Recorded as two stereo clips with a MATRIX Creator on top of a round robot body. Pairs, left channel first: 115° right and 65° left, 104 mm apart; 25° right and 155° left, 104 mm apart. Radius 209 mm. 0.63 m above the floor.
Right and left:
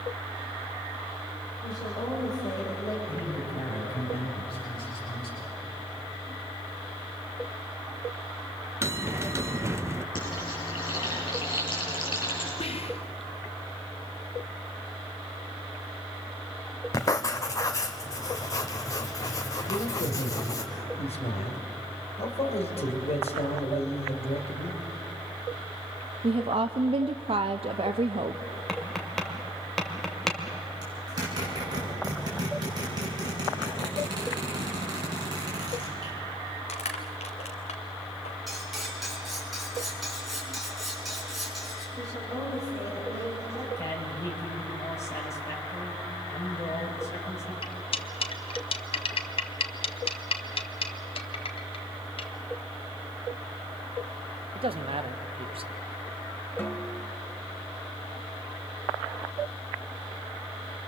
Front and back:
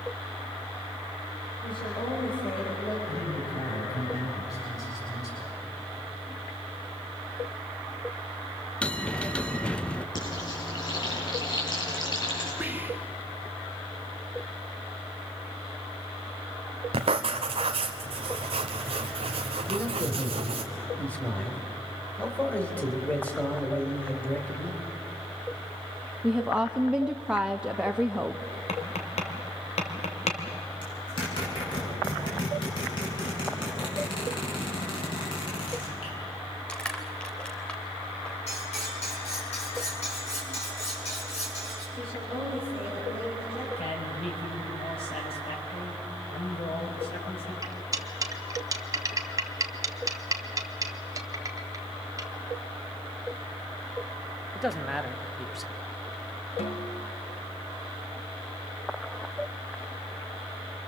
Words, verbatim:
We shall only say that look. We require commandments, Jesus Christ. How far is it to the Red Star where you have directed me? We have often been deprived of every hope. We shall always say that we can make you more satisfactory under all the circumstances. It doesn't matter. Oops.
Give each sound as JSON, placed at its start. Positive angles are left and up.
{"t": 1.6, "sound": "a woman speaking", "azimuth_deg": -60, "distance_m": 4.5}
{"t": 3.1, "sound": "a man speaking", "azimuth_deg": -70, "distance_m": 7.5}
{"t": 8.8, "sound": "a bell", "azimuth_deg": 45, "distance_m": 1.2}
{"t": 10.2, "sound": "frying", "azimuth_deg": -70, "distance_m": 9.5}
{"t": 12.6, "sound": "whispering", "azimuth_deg": -130, "distance_m": 1.3}
{"t": 16.9, "sound": "writing", "azimuth_deg": -170, "distance_m": 0.7}
{"t": 19.6, "sound": "a man speaking", "azimuth_deg": -100, "distance_m": 3.0}
{"t": 26.2, "sound": "a woman speaking", "azimuth_deg": 75, "distance_m": 1.0}
{"t": 28.7, "sound": "tapping", "azimuth_deg": -25, "distance_m": 2.0}
{"t": 30.8, "sound": "a zipper", "azimuth_deg": 20, "distance_m": 7.5}
{"t": 36.7, "sound": "crushing", "azimuth_deg": -105, "distance_m": 0.6}
{"t": 38.5, "sound": "cutlery clinking", "azimuth_deg": -20, "distance_m": 6.0}
{"t": 42.0, "sound": "a woman speaking", "azimuth_deg": 10, "distance_m": 8.5}
{"t": 43.8, "sound": "a woman speaking", "azimuth_deg": -50, "distance_m": 5.0}
{"t": 47.6, "sound": "cutlery clinking", "azimuth_deg": -145, "distance_m": 1.3}
{"t": 54.5, "sound": "a man speaking", "azimuth_deg": 70, "distance_m": 1.6}
{"t": 56.6, "sound": "a snare drum", "azimuth_deg": -40, "distance_m": 1.3}